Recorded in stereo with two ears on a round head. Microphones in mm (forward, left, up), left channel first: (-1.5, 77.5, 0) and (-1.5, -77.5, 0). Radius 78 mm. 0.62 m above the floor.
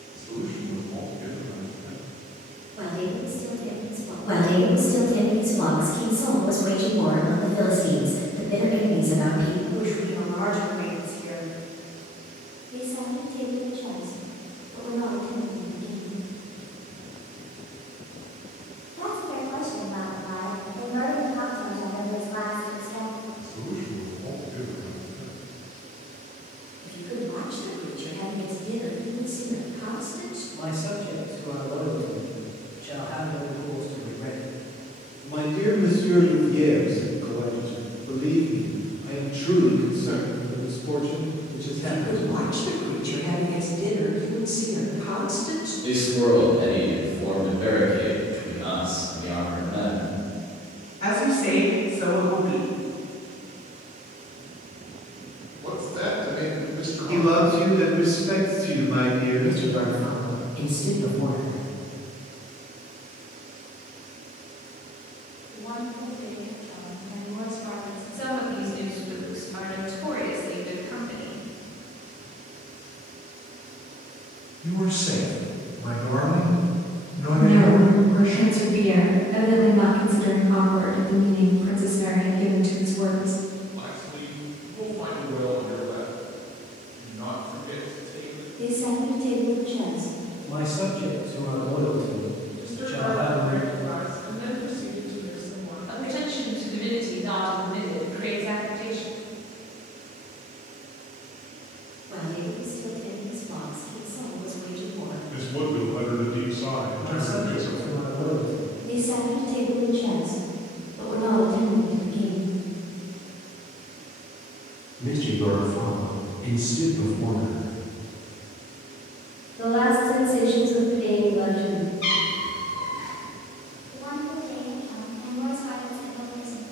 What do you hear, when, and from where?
0.1 s a man speaking: 25° right (ahead or behind), 1.1 m
2.7 s a woman speaking: 30° right (ahead or behind), 0.8 m
4.2 s a woman speaking: 25° left (ahead or behind), 0.9 m
9.6 s a woman speaking: 25° left (ahead or behind), 1.9 m
12.7 s a woman speaking: 25° right (ahead or behind), 0.7 m
19.0 s a woman speaking: 25° left (ahead or behind), 0.7 m
23.4 s a man speaking: 5° left (ahead or behind), 1.4 m
26.8 s a woman speaking: 30° left (ahead or behind), 1.6 m
30.5 s a man speaking: 15° left (ahead or behind), 0.9 m
35.2 s a man speaking: 35° left (ahead or behind), 1.5 m
41.8 s a woman speaking: 25° left (ahead or behind), 0.6 m
45.8 s a man speaking: 30° right (ahead or behind), 1.1 m
51.0 s a woman speaking: 40° left (ahead or behind), 1.7 m
55.6 s a man speaking: 30° right (ahead or behind), 0.6 m
57.1 s a man speaking: 20° right (ahead or behind), 0.7 m
59.4 s a woman speaking: 30° left (ahead or behind), 1.3 m
65.5 s a woman speaking: 25° left (ahead or behind), 1.6 m
68.1 s a woman speaking: 5° right (ahead or behind), 1.0 m
74.6 s a man speaking: 35° left (ahead or behind), 1.7 m
77.3 s a woman speaking: 35° right (ahead or behind), 1.5 m
83.7 s a man speaking: 15° right (ahead or behind), 0.6 m
88.6 s a woman speaking: 45° right (ahead or behind), 0.9 m
90.5 s a man speaking: 20° left (ahead or behind), 0.7 m
92.6 s a woman speaking: 30° right (ahead or behind), 1.3 m
95.9 s a woman speaking: 15° right (ahead or behind), 0.7 m
102.1 s a woman speaking: 30° right (ahead or behind), 0.7 m
105.3 s a man speaking: 15° left (ahead or behind), 0.8 m
107.0 s a man speaking: 5° right (ahead or behind), 1.3 m
108.8 s a woman speaking: 25° right (ahead or behind), 0.9 m
115.0 s a woman speaking: 20° left (ahead or behind), 0.8 m
119.6 s a woman speaking: 40° left (ahead or behind), 0.9 m
122.0 s a cat meowing: 55° left (ahead or behind), 0.7 m
123.9 s a woman speaking: 30° left (ahead or behind), 1.0 m